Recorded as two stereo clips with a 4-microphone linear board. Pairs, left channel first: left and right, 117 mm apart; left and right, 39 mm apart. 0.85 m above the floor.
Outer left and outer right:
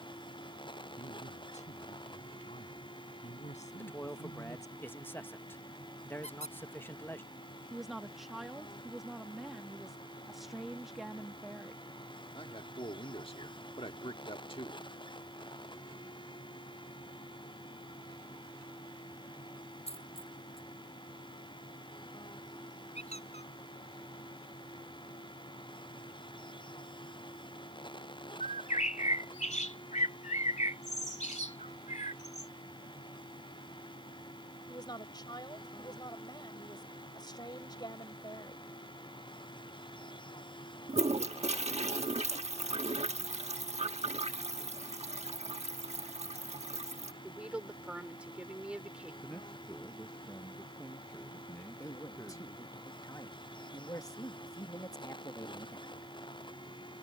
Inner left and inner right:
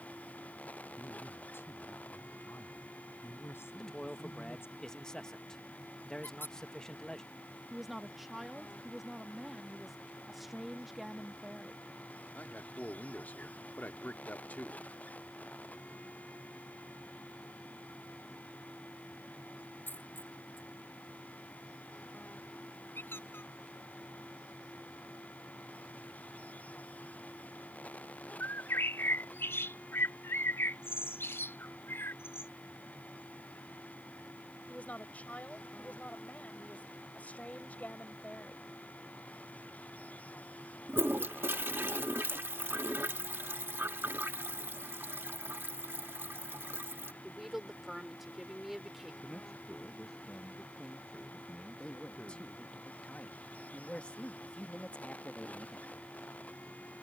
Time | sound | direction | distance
0.9 | a man speaking | 75° left (ahead or behind) | ?
3.8 | a man speaking | 15° left (ahead or behind) | ?
6.2 | a squeak | 70° left (ahead or behind) | ?
7.7 | a woman speaking | centre (ahead or behind) | ?
12.3 | a man speaking | 50° left (ahead or behind) | ?
19.9 | a dropped coin | 55° left (ahead or behind) | ?
22.9 | a squeak | 65° left (ahead or behind) | ?
28.4 | a bird | 80° left | ?
34.7 | a woman speaking | 35° left (ahead or behind) | ?
40.9 | a toilet flushing | 65° right (ahead or behind) | ?
47.2 | a woman speaking | 10° right (ahead or behind) | ?
49.2 | a man speaking | 10° left (ahead or behind) | ?
51.7 | a man speaking | 30° left (ahead or behind) | ?